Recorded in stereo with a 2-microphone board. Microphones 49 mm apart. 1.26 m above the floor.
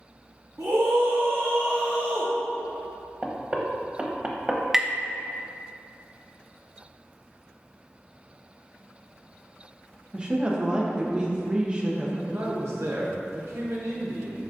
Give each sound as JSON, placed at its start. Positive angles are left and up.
{"t": 0.6, "sound": "a scream", "side_deg": -65, "distance_m": 1.1}
{"t": 3.2, "sound": "knocking", "side_deg": -25, "distance_m": 1.0}
{"t": 4.7, "sound": "tapping", "side_deg": -10, "distance_m": 0.7}
{"t": 10.1, "sound": "a woman speaking", "side_deg": -20, "distance_m": 1.2}
{"t": 12.2, "sound": "a man speaking", "side_deg": -75, "distance_m": 0.9}